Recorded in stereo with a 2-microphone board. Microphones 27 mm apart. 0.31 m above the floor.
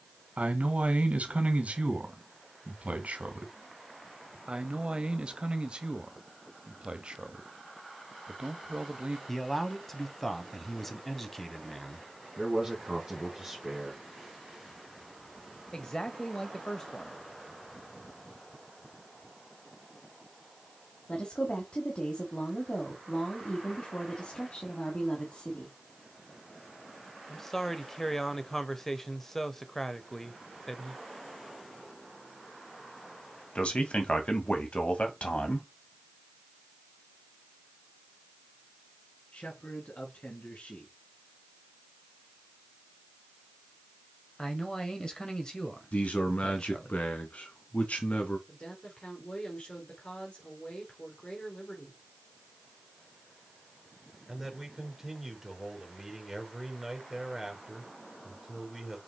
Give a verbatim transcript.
"I know I ain't as cunning as you are," replied Charlie. "I know I ain't as cunning as you are," replied Charlie. "But don't put all the blame..." He allowed it to be thought that he was an educated man. There was a constable to spare. Exactly like the first one. Let us go back to the days of long ago, long even before the destruction of our beloved city. "I'm sorry to carry on a conversation so Socratically," said he. "Does he think I can wait all that time?" Shepherd of tender sheep. "I know I ain't as cunning as you are." "These are magic bags, which never..." "The death of Count William showed the Cods a way toward greater liberty." "And that we continue to hold a meeting every night thereafter until we have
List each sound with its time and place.
0.4 s a man speaking: 65° right (ahead or behind), 2 m
4.5 s a man speaking: 40° right (ahead or behind), 1.2 m
9.3 s a man speaking: 15° left (ahead or behind), 1.7 m
12.4 s a man speaking: 5° right (ahead or behind), 3 m
15.7 s a man speaking: 25° left (ahead or behind), 1.0 m
21.1 s a woman speaking: 45° left (ahead or behind), 2.5 m
27.3 s a man speaking: 10° left (ahead or behind), 0.9 m
33.5 s a man speaking: 50° left (ahead or behind), 2 m
39.3 s a man speaking: 75° left (ahead or behind), 4.5 m
44.4 s a man speaking: 30° left (ahead or behind), 1.9 m
45.9 s a man speaking: 65° left (ahead or behind), 2.5 m
48.5 s a woman speaking: 50° left (ahead or behind), 4.5 m
54.3 s a man speaking: 5° right (ahead or behind), 4 m